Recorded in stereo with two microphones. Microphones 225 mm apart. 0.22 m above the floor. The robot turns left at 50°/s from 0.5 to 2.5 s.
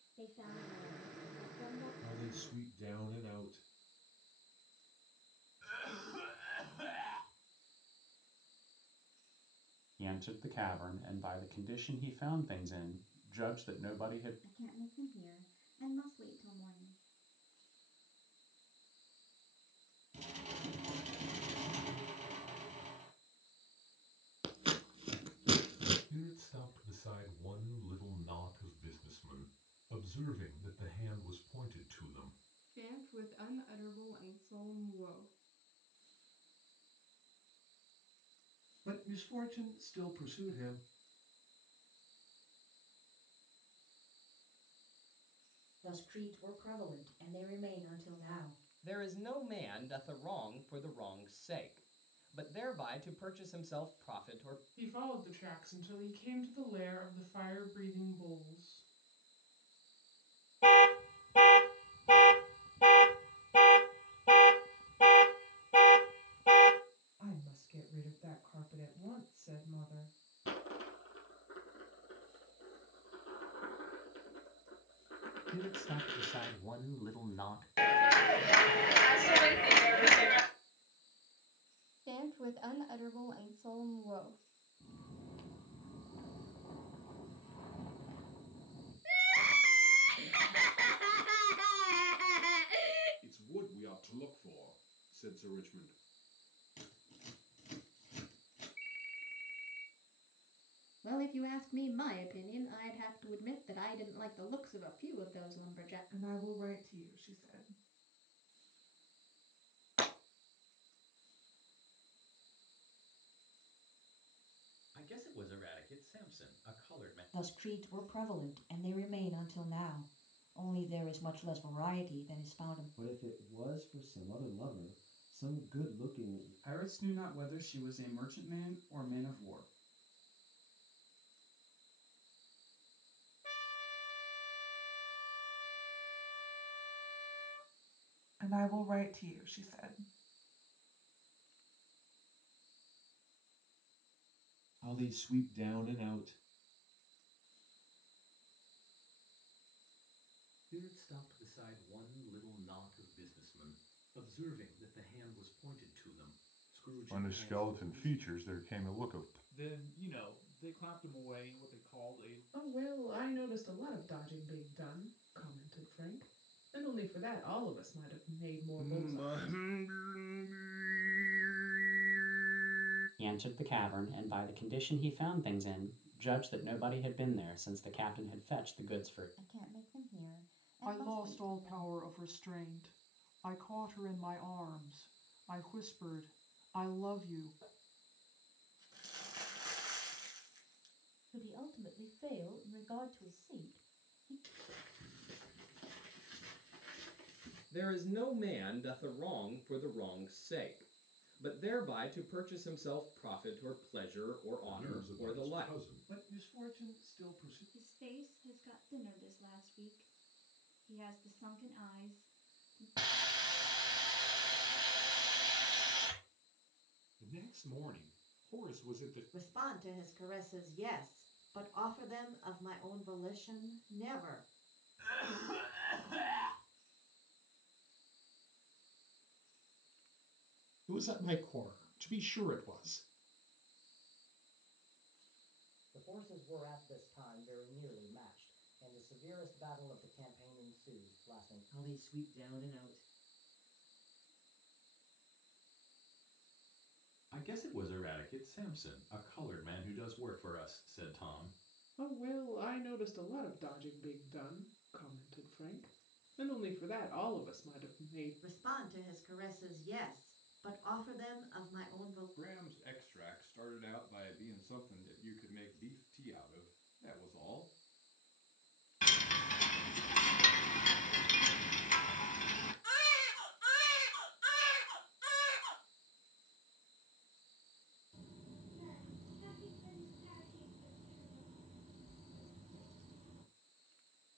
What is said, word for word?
They found land that from that How they sweep down and out. He entered the cavern, and by the condition he found things in, judged that nobody had... I can't make them here, and must wait till morning. Spirit stopped beside one little knot of businessmen, observing that the hand was pointed to them. Stamped with unutterable and solemn woe. But misfortune still pursued him. Thus creeds were prevalent, and they remain until now. There is no man doth a wrong for the wrong's sake, but thereby to purchase himself profit or... He followed the tracks until he came to the lair of the fire-breathing bulls. I must get rid of that carpet at once, said Mother. Spirit stopped beside one little knot. Stamped with unutterable and solemn woe. It's wood we ought to look for, said Sir Richmond. Well, if you ask me my opinion, I'd have to admit that I didn't like the looks of a few of those lumberjacks. And I will write to you, she said. I guess it was Eradicate Sampson, a colored man. Thus creeds were prevalent, and they remain until now. Only there is much less variety than is found in... But if it was for some other lover, some good-looking... Iris knew not whether she was a merchantman or man of war. And I will write to you, she said. How they sweep down and out. Spirit stopped beside one little knot of businessmen, observing that the hand was pointed to them. Scrooge On his skeleton features there came a look of... Then, you know, they clapped him away in what they called a... Oh, well, I noticed a lot of dodging being done, commented Frank. And only for that, all of us might have made more bullseyes. He entered the cavern, and by the condition he found things in, judged that nobody had been there since the captain had fetched the goods for... I can't make them here. I lost all power of restraint. I caught her in my arms. I whispered, I love you. Should he ultimately fail in regard to his seat, he... There is no man doth a wrong for the wrong's sake, but thereby to purchase himself profit or pleasure or honor or the like. But misfortune still pursues. His face has got thinner this last week. He has the sunken eyes. The next morning, Horace was at the... Respond to his caresses, yes, but offer them of my own volition, never. It was at my corner. To be sure it was. The forces were at this time very nearly matched, and the severest battle of the campaign ensued, lasting... How they sweep down and out. I guess it was Eradicate Sampson, a colored man who does work for us, said Tom. Oh, well, I noticed a lot of dodging being done, commented Frank. And only for that, all of us might have made... Respond to his caresses, yes, but offer them of my own will. Graham's extract started out by it being something that you could make beef tea out of. That was all.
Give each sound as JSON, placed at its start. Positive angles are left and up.
{"t": 0.2, "sound": "a woman speaking", "azimuth_deg": 30, "distance_m": 4.5}
{"t": 2.0, "sound": "a man speaking", "side_deg": -65, "distance_m": 5.5}
{"t": 5.6, "sound": "a cough", "side_deg": 0, "distance_m": 1.3}
{"t": 10.0, "sound": "a man speaking", "side_deg": -20, "distance_m": 1.0}
{"t": 14.4, "sound": "a woman speaking", "side_deg": 60, "distance_m": 2.5}
{"t": 20.1, "sound": "dishes clattering", "side_deg": -30, "distance_m": 1.1}
{"t": 24.4, "sound": "scissors", "side_deg": -25, "distance_m": 0.7}
{"t": 26.1, "sound": "a man speaking", "side_deg": -75, "distance_m": 5.5}
{"t": 32.8, "sound": "a woman speaking", "side_deg": -50, "distance_m": 2.0}
{"t": 38.9, "sound": "a man speaking", "side_deg": -70, "distance_m": 4.5}
{"t": 45.8, "sound": "a woman speaking", "side_deg": -55, "distance_m": 5.0}
{"t": 48.8, "sound": "a man speaking", "side_deg": 0, "distance_m": 1.1}
{"t": 54.8, "sound": "a woman speaking", "side_deg": -45, "distance_m": 3.5}
{"t": 60.6, "sound": "an alarm", "side_deg": 35, "distance_m": 0.8}
{"t": 67.2, "sound": "a woman speaking", "side_deg": -30, "distance_m": 4.5}
{"t": 70.5, "sound": "a dropped coin", "side_deg": 75, "distance_m": 1.6}
{"t": 75.5, "sound": "a man speaking", "side_deg": 15, "distance_m": 1.1}
{"t": 77.8, "sound": "a clap", "side_deg": 45, "distance_m": 1.8}
{"t": 82.1, "sound": "a woman speaking", "side_deg": -20, "distance_m": 1.0}
{"t": 84.8, "sound": "snoring", "side_deg": 25, "distance_m": 1.7}
{"t": 89.0, "sound": "crying", "side_deg": -60, "distance_m": 0.7}
{"t": 93.2, "sound": "a man speaking", "side_deg": 45, "distance_m": 2.0}
{"t": 96.8, "sound": "scissors", "side_deg": 35, "distance_m": 2.0}
{"t": 98.8, "sound": "a ringtone", "side_deg": 40, "distance_m": 1.2}
{"t": 101.0, "sound": "a woman speaking", "side_deg": 50, "distance_m": 1.8}
{"t": 106.1, "sound": "a woman speaking", "side_deg": -55, "distance_m": 4.0}
{"t": 110.0, "sound": "breaking glass", "side_deg": -70, "distance_m": 4.0}
{"t": 114.9, "sound": "a man speaking", "side_deg": -60, "distance_m": 3.5}
{"t": 117.3, "sound": "a woman speaking", "side_deg": 30, "distance_m": 1.7}
{"t": 123.0, "sound": "a man speaking", "side_deg": -30, "distance_m": 1.3}
{"t": 126.6, "sound": "a man speaking", "side_deg": -20, "distance_m": 3.5}
{"t": 133.4, "sound": "a trumpet", "side_deg": 30, "distance_m": 0.9}
{"t": 138.4, "sound": "a woman speaking", "side_deg": -10, "distance_m": 1.4}
{"t": 144.8, "sound": "a man speaking", "side_deg": -35, "distance_m": 1.6}
{"t": 150.7, "sound": "a man speaking", "side_deg": -40, "distance_m": 3.5}
{"t": 157.1, "sound": "a man speaking", "side_deg": -10, "distance_m": 1.0}
{"t": 159.5, "sound": "a man speaking", "side_deg": 40, "distance_m": 1.9}
{"t": 162.5, "sound": "a woman speaking", "side_deg": -65, "distance_m": 5.0}
{"t": 168.8, "sound": "singing", "side_deg": 0, "distance_m": 0.6}
{"t": 173.2, "sound": "a man speaking", "side_deg": -25, "distance_m": 1.1}
{"t": 179.4, "sound": "a woman speaking", "side_deg": -20, "distance_m": 0.9}
{"t": 180.8, "sound": "a woman speaking", "side_deg": -5, "distance_m": 1.3}
{"t": 187.6, "sound": "crumpling", "side_deg": -15, "distance_m": 2.0}
{"t": 191.3, "sound": "a woman speaking", "side_deg": -15, "distance_m": 1.5}
{"t": 194.4, "sound": "footsteps", "side_deg": -65, "distance_m": 4.5}
{"t": 197.7, "sound": "a man speaking", "side_deg": -45, "distance_m": 2.5}
{"t": 204.7, "sound": "a man speaking", "side_deg": -45, "distance_m": 5.0}
{"t": 206.1, "sound": "a man speaking", "side_deg": -70, "distance_m": 4.5}
{"t": 207.7, "sound": "a woman speaking", "side_deg": -35, "distance_m": 2.5}
{"t": 213.0, "sound": "a hiss", "side_deg": -20, "distance_m": 1.5}
{"t": 217.2, "sound": "a man speaking", "side_deg": -30, "distance_m": 1.8}
{"t": 219.3, "sound": "a woman speaking", "side_deg": -25, "distance_m": 3.0}
{"t": 225.0, "sound": "a cough", "side_deg": -10, "distance_m": 1.7}
{"t": 230.9, "sound": "a man speaking", "side_deg": -35, "distance_m": 1.5}
{"t": 235.9, "sound": "a man speaking", "side_deg": -25, "distance_m": 3.5}
{"t": 241.7, "sound": "a man speaking", "side_deg": -60, "distance_m": 3.5}
{"t": 247.3, "sound": "a man speaking", "side_deg": 15, "distance_m": 3.5}
{"t": 252.0, "sound": "a woman speaking", "side_deg": 25, "distance_m": 2.5}
{"t": 258.4, "sound": "a woman speaking", "side_deg": -60, "distance_m": 3.5}
{"t": 262.4, "sound": "a man speaking", "side_deg": 45, "distance_m": 1.9}
{"t": 269.0, "sound": "a chime", "side_deg": 35, "distance_m": 0.6}
{"t": 272.8, "sound": "a baby crying", "side_deg": 15, "distance_m": 2.5}
{"t": 278.1, "sound": "a child speaking", "side_deg": -30, "distance_m": 2.5}